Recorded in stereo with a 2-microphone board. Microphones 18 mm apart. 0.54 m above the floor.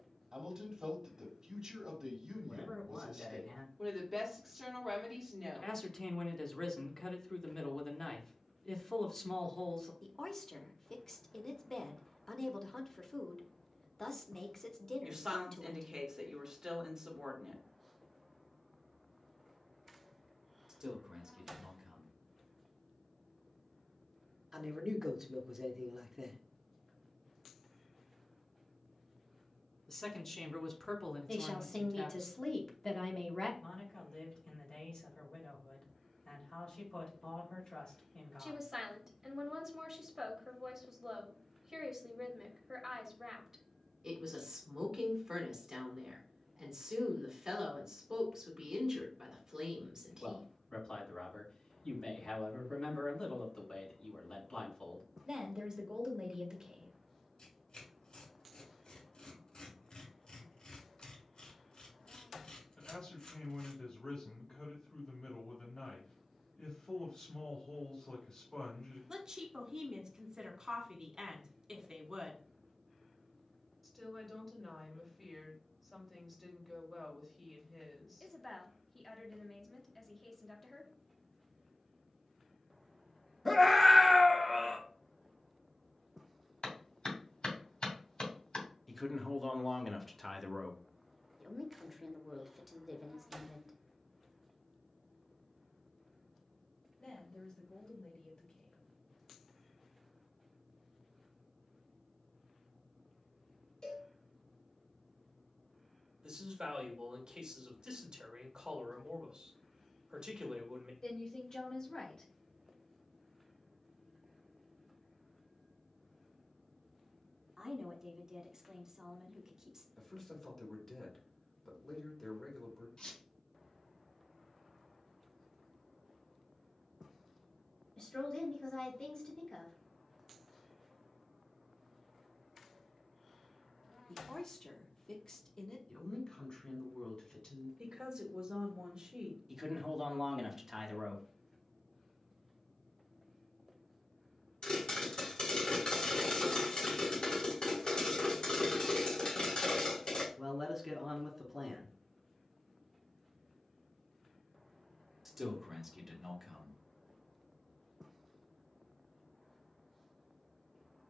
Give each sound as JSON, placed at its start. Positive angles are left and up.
{"t": 0.3, "sound": "a man speaking", "side_deg": -40, "distance_m": 1.9}
{"t": 2.5, "sound": "a man speaking", "side_deg": 60, "distance_m": 2.5}
{"t": 3.8, "sound": "a woman speaking", "side_deg": -10, "distance_m": 1.4}
{"t": 5.5, "sound": "a man speaking", "side_deg": 30, "distance_m": 0.8}
{"t": 10.0, "sound": "a woman speaking", "side_deg": 25, "distance_m": 0.7}
{"t": 15.0, "sound": "a woman speaking", "side_deg": -40, "distance_m": 1.2}
{"t": 20.7, "sound": "a man speaking", "side_deg": -45, "distance_m": 1.5}
{"t": 24.5, "sound": "a man speaking", "side_deg": -25, "distance_m": 0.7}
{"t": 29.9, "sound": "a man speaking", "side_deg": 25, "distance_m": 1.0}
{"t": 31.3, "sound": "a woman speaking", "side_deg": 35, "distance_m": 1.0}
{"t": 33.6, "sound": "a man speaking", "side_deg": 60, "distance_m": 2.5}
{"t": 38.4, "sound": "a woman speaking", "side_deg": -20, "distance_m": 1.0}
{"t": 44.0, "sound": "a woman speaking", "side_deg": -45, "distance_m": 1.6}
{"t": 50.2, "sound": "a man speaking", "side_deg": 60, "distance_m": 2.5}
{"t": 55.3, "sound": "a woman speaking", "side_deg": -55, "distance_m": 1.6}
{"t": 57.4, "sound": "tearing paper", "side_deg": 70, "distance_m": 2.0}
{"t": 62.8, "sound": "a man speaking", "side_deg": 50, "distance_m": 2.0}
{"t": 69.1, "sound": "a woman speaking", "side_deg": -45, "distance_m": 1.1}
{"t": 73.8, "sound": "a woman speaking", "side_deg": 0, "distance_m": 1.2}
{"t": 78.2, "sound": "a woman speaking", "side_deg": 10, "distance_m": 0.9}
{"t": 83.5, "sound": "a scream", "side_deg": 15, "distance_m": 1.1}
{"t": 86.6, "sound": "a clap", "side_deg": 70, "distance_m": 2.0}
{"t": 88.9, "sound": "a man speaking", "side_deg": 10, "distance_m": 0.6}
{"t": 91.4, "sound": "a woman speaking", "side_deg": -5, "distance_m": 0.6}
{"t": 97.0, "sound": "a woman speaking", "side_deg": 60, "distance_m": 2.5}
{"t": 103.8, "sound": "a cowbell", "side_deg": 55, "distance_m": 2.0}
{"t": 106.2, "sound": "a man speaking", "side_deg": -60, "distance_m": 1.3}
{"t": 111.0, "sound": "a woman speaking", "side_deg": 50, "distance_m": 1.0}
{"t": 117.6, "sound": "a woman speaking", "side_deg": -30, "distance_m": 0.9}
{"t": 120.0, "sound": "a man speaking", "side_deg": 25, "distance_m": 1.3}
{"t": 123.0, "sound": "a squeak", "side_deg": 75, "distance_m": 2.5}
{"t": 128.0, "sound": "a woman speaking", "side_deg": 50, "distance_m": 1.7}
{"t": 134.1, "sound": "a woman speaking", "side_deg": 40, "distance_m": 0.8}
{"t": 135.9, "sound": "a woman speaking", "side_deg": 60, "distance_m": 2.0}
{"t": 137.8, "sound": "a woman speaking", "side_deg": -55, "distance_m": 1.2}
{"t": 139.5, "sound": "a man speaking", "side_deg": -20, "distance_m": 0.9}
{"t": 144.6, "sound": "a pop", "side_deg": 65, "distance_m": 2.5}
{"t": 150.4, "sound": "a man speaking", "side_deg": -10, "distance_m": 1.2}
{"t": 155.2, "sound": "a man speaking", "side_deg": -10, "distance_m": 1.2}